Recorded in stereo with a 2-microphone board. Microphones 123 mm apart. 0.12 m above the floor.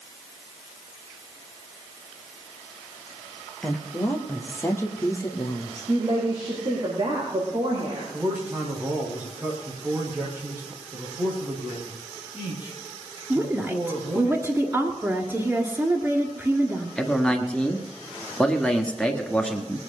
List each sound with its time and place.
3.6 s a woman speaking: 5° left (ahead or behind), 2.5 m; by 5.9 s 30° left (ahead or behind), 3 m
5.9 s a woman speaking: 35° right (ahead or behind), 6 m
8.1 s a man speaking: 15° right (ahead or behind), 4.5 m
13.3 s a woman speaking: 15° right (ahead or behind), 1.3 m
17.0 s a man speaking: 10° left (ahead or behind), 1.5 m